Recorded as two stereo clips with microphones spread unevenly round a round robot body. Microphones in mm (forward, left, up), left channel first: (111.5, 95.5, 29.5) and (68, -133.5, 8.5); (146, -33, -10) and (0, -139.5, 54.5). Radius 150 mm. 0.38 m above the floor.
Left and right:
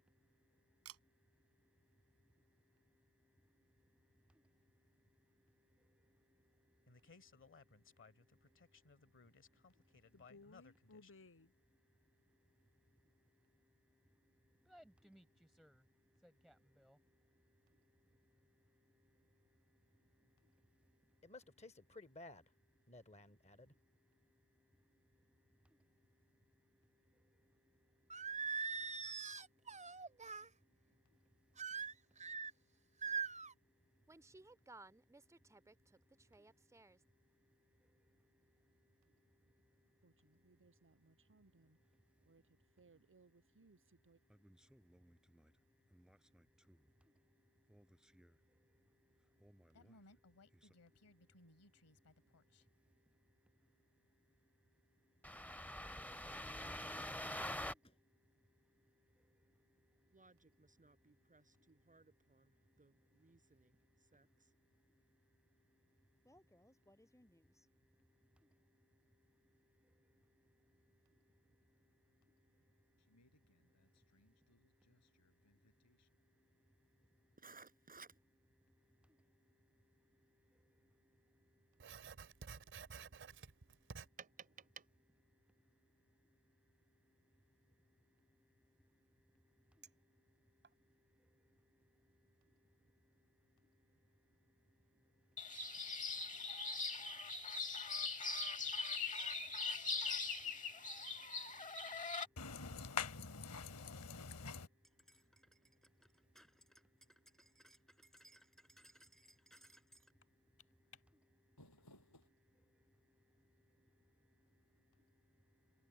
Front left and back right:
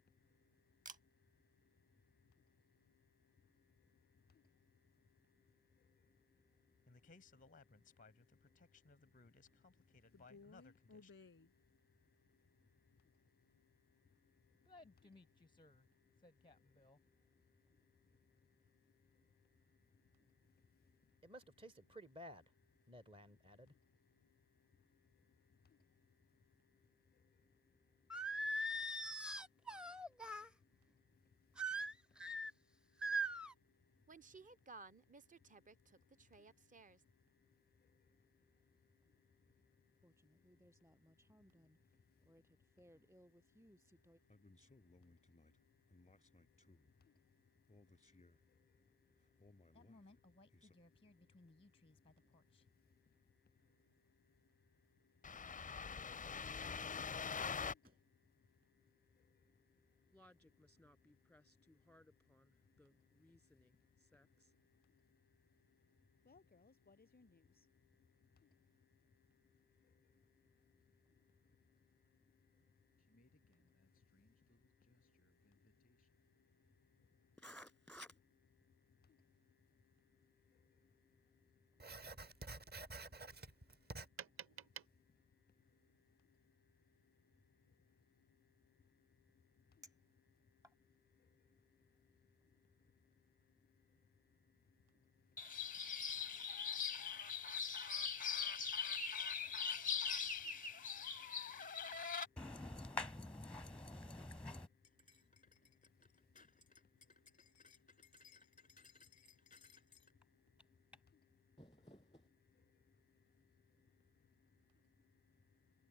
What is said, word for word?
In the case of the labyrinth spider, the protection of the brood is complicated the by another condition. Obeyed. Glad to meet you, sir, said Captain Bill. It must have tasted pretty bad, Ned Land added. When she had gone, Mister Tebrick took the tray upstairs. Fortunately, there's not much harm done, or it had fared ill with you, Sitoy. I've been so lonely tonight, and last night too. All this year. All my life. At that moment, a white figure appeared between the yew trees by the porch. Logic must not be pressed too hard upon the reasoning sex. Well, girls, what is your news? She made again that strange little gesture of invitation.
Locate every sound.
0.8 s a camera shutter: 95° right
6.9 s a man speaking: 55° left
10.1 s a woman speaking: 55° left
14.7 s a woman speaking: 10° right
21.2 s a man speaking: 140° left
28.1 s singing: 45° right
34.1 s a woman speaking: 135° right
40.0 s a woman speaking: 70° right
44.3 s a man speaking: 15° right
49.7 s a woman speaking: 85° left
55.2 s a bird: 5° right
57.8 s a pop: 150° left
60.1 s a woman speaking: 45° right
66.2 s a woman speaking: straight ahead
73.0 s a man speaking: 85° left
77.4 s writing: 50° right
81.8 s writing: 105° right
84.2 s tapping: 150° right
89.8 s a clink: 65° right
95.4 s a bird: 20° left
102.4 s ticking: 120° left
104.8 s cutlery clinking: 10° right
110.2 s typing on a keyboard: 125° left
111.6 s crumpling: 110° left